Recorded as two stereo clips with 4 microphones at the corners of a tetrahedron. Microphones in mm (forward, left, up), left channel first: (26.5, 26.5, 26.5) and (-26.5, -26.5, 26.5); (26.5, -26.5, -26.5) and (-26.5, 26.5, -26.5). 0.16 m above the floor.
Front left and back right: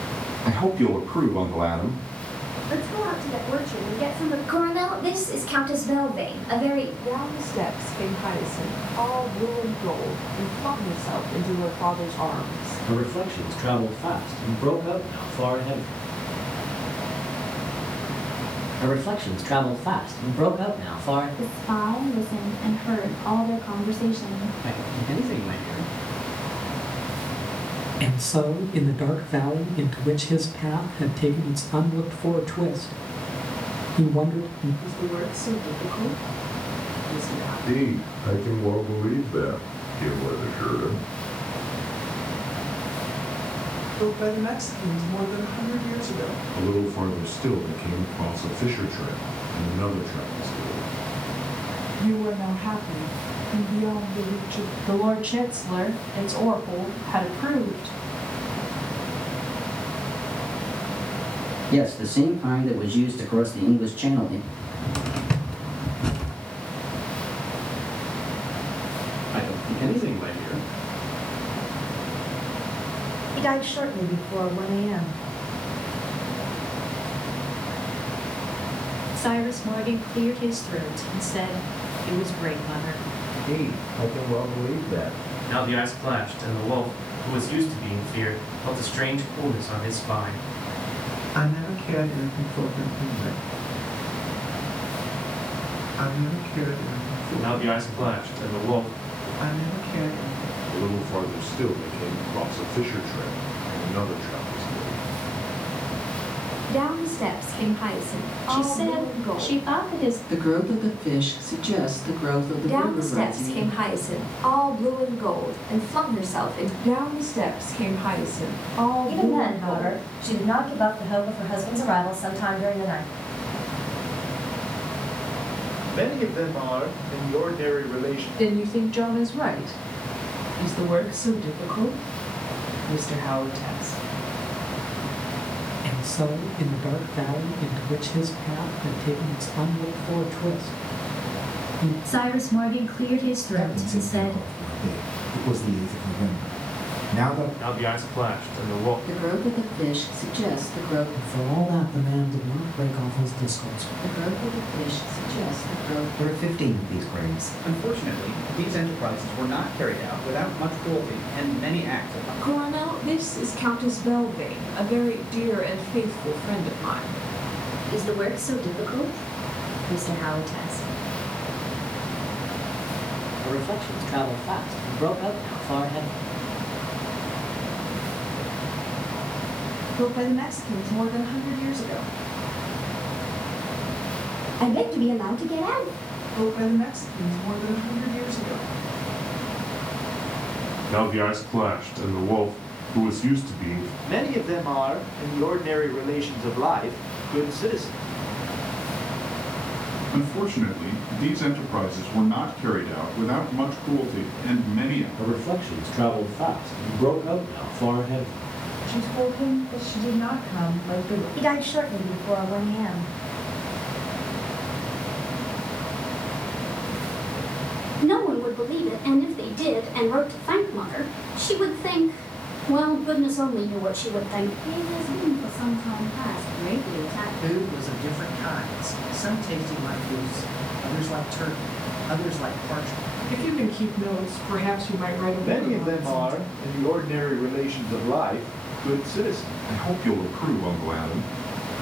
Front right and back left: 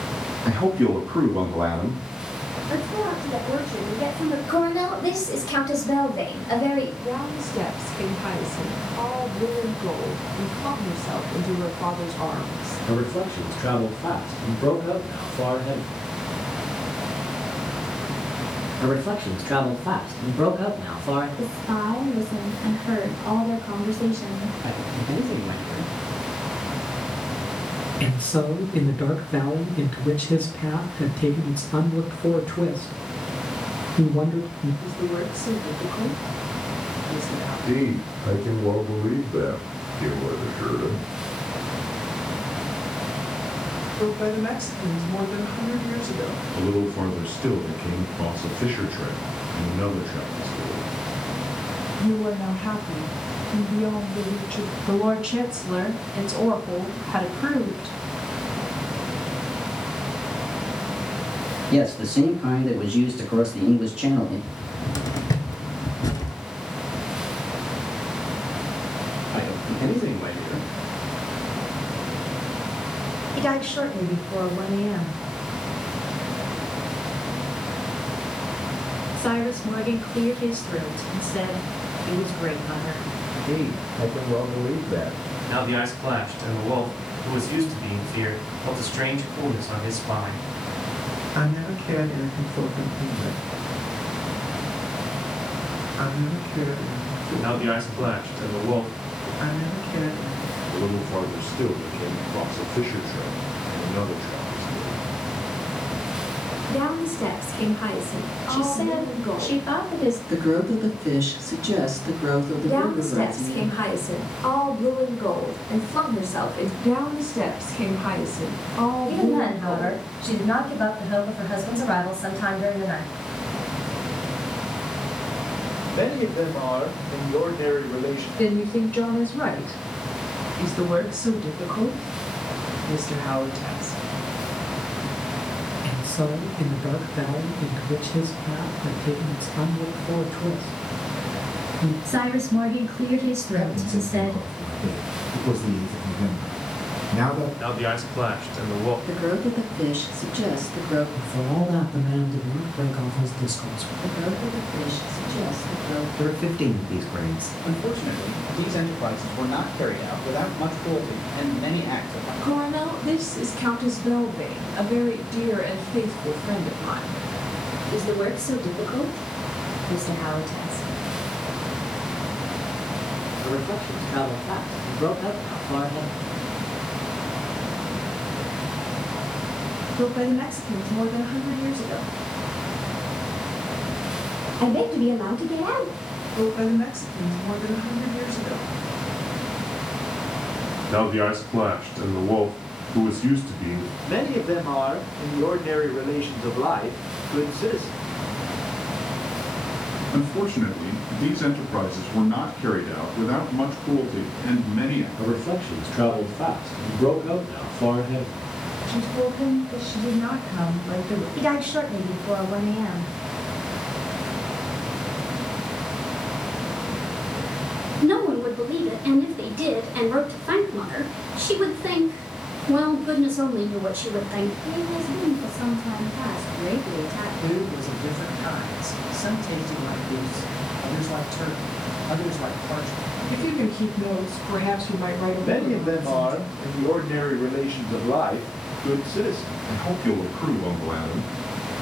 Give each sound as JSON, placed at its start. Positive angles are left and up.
{"t": 0.5, "sound": "a man speaking", "azimuth_deg": 170, "distance_m": 1.3}
{"t": 2.7, "sound": "a woman speaking", "azimuth_deg": 130, "distance_m": 2.0}
{"t": 4.5, "sound": "a woman speaking", "azimuth_deg": -70, "distance_m": 2.0}
{"t": 7.0, "sound": "a woman speaking", "azimuth_deg": 35, "distance_m": 1.4}
{"t": 12.9, "sound": "a man speaking", "azimuth_deg": -50, "distance_m": 1.4}
{"t": 18.8, "sound": "a man speaking", "azimuth_deg": 150, "distance_m": 1.1}
{"t": 21.4, "sound": "a woman speaking", "azimuth_deg": 110, "distance_m": 1.4}
{"t": 24.6, "sound": "a man speaking", "azimuth_deg": 115, "distance_m": 2.5}
{"t": 28.0, "sound": "a man speaking", "azimuth_deg": -35, "distance_m": 1.1}
{"t": 34.8, "sound": "a woman speaking", "azimuth_deg": -95, "distance_m": 1.7}
{"t": 37.7, "sound": "a man speaking", "azimuth_deg": 105, "distance_m": 2.5}
{"t": 44.0, "sound": "a woman speaking", "azimuth_deg": -105, "distance_m": 1.9}
{"t": 46.5, "sound": "a man speaking", "azimuth_deg": -170, "distance_m": 1.3}
{"t": 52.0, "sound": "a woman speaking", "azimuth_deg": -105, "distance_m": 1.1}
{"t": 54.9, "sound": "a woman speaking", "azimuth_deg": -165, "distance_m": 1.0}
{"t": 61.7, "sound": "a man speaking", "azimuth_deg": -155, "distance_m": 1.2}
{"t": 64.5, "sound": "a cupboard door", "azimuth_deg": -30, "distance_m": 0.6}
{"t": 69.3, "sound": "a man speaking", "azimuth_deg": -65, "distance_m": 1.6}
{"t": 73.4, "sound": "a woman speaking", "azimuth_deg": 10, "distance_m": 1.0}
{"t": 79.2, "sound": "a woman speaking", "azimuth_deg": -45, "distance_m": 1.3}
{"t": 83.5, "sound": "a man speaking", "azimuth_deg": 85, "distance_m": 1.8}
{"t": 85.5, "sound": "a man speaking", "azimuth_deg": 110, "distance_m": 2.5}
{"t": 91.3, "sound": "a man speaking", "azimuth_deg": 115, "distance_m": 1.7}
{"t": 96.0, "sound": "a man speaking", "azimuth_deg": 150, "distance_m": 2.5}
{"t": 97.4, "sound": "a man speaking", "azimuth_deg": 130, "distance_m": 1.1}
{"t": 99.4, "sound": "a man speaking", "azimuth_deg": -85, "distance_m": 1.5}
{"t": 100.7, "sound": "a man speaking", "azimuth_deg": -85, "distance_m": 2.5}
{"t": 106.7, "sound": "a woman speaking", "azimuth_deg": -75, "distance_m": 1.2}
{"t": 108.5, "sound": "a woman speaking", "azimuth_deg": -60, "distance_m": 1.8}
{"t": 110.3, "sound": "a woman speaking", "azimuth_deg": 155, "distance_m": 1.5}
{"t": 112.7, "sound": "a woman speaking", "azimuth_deg": -50, "distance_m": 1.4}
{"t": 116.8, "sound": "a woman speaking", "azimuth_deg": -170, "distance_m": 1.3}
{"t": 119.1, "sound": "a woman speaking", "azimuth_deg": 5, "distance_m": 1.3}
{"t": 125.9, "sound": "a man speaking", "azimuth_deg": -65, "distance_m": 1.9}
{"t": 128.4, "sound": "a woman speaking", "azimuth_deg": -40, "distance_m": 1.1}
{"t": 130.6, "sound": "a woman speaking", "azimuth_deg": -165, "distance_m": 1.0}
{"t": 135.8, "sound": "a man speaking", "azimuth_deg": -25, "distance_m": 1.1}
{"t": 142.1, "sound": "a woman speaking", "azimuth_deg": 95, "distance_m": 2.0}
{"t": 143.6, "sound": "a man speaking", "azimuth_deg": 140, "distance_m": 1.6}
{"t": 147.6, "sound": "a man speaking", "azimuth_deg": 40, "distance_m": 1.1}
{"t": 149.1, "sound": "a woman speaking", "azimuth_deg": 170, "distance_m": 1.2}
{"t": 151.2, "sound": "a man speaking", "azimuth_deg": -140, "distance_m": 1.8}
{"t": 154.0, "sound": "a woman speaking", "azimuth_deg": 125, "distance_m": 2.5}
{"t": 156.2, "sound": "a man speaking", "azimuth_deg": 175, "distance_m": 1.1}
{"t": 157.6, "sound": "a man speaking", "azimuth_deg": -70, "distance_m": 2.0}
{"t": 162.4, "sound": "a woman speaking", "azimuth_deg": 170, "distance_m": 2.0}
{"t": 167.9, "sound": "a woman speaking", "azimuth_deg": -45, "distance_m": 2.0}
{"t": 173.4, "sound": "a man speaking", "azimuth_deg": -45, "distance_m": 1.1}
{"t": 180.0, "sound": "a woman speaking", "azimuth_deg": 165, "distance_m": 1.2}
{"t": 184.6, "sound": "a woman speaking", "azimuth_deg": -175, "distance_m": 1.3}
{"t": 186.4, "sound": "a woman speaking", "azimuth_deg": -80, "distance_m": 1.9}
{"t": 190.9, "sound": "a man speaking", "azimuth_deg": 170, "distance_m": 1.4}
{"t": 194.0, "sound": "a man speaking", "azimuth_deg": -50, "distance_m": 1.1}
{"t": 200.1, "sound": "a man speaking", "azimuth_deg": -90, "distance_m": 1.7}
{"t": 205.2, "sound": "a man speaking", "azimuth_deg": -110, "distance_m": 1.5}
{"t": 208.9, "sound": "a woman speaking", "azimuth_deg": 80, "distance_m": 1.2}
{"t": 211.4, "sound": "a woman speaking", "azimuth_deg": 80, "distance_m": 1.0}
{"t": 218.0, "sound": "a woman speaking", "azimuth_deg": 90, "distance_m": 1.7}
{"t": 224.6, "sound": "a woman speaking", "azimuth_deg": 110, "distance_m": 2.0}
{"t": 227.4, "sound": "a man speaking", "azimuth_deg": -55, "distance_m": 2.0}
{"t": 233.3, "sound": "a woman speaking", "azimuth_deg": -50, "distance_m": 2.5}
{"t": 235.4, "sound": "a man speaking", "azimuth_deg": -100, "distance_m": 1.5}
{"t": 239.7, "sound": "a man speaking", "azimuth_deg": -75, "distance_m": 1.8}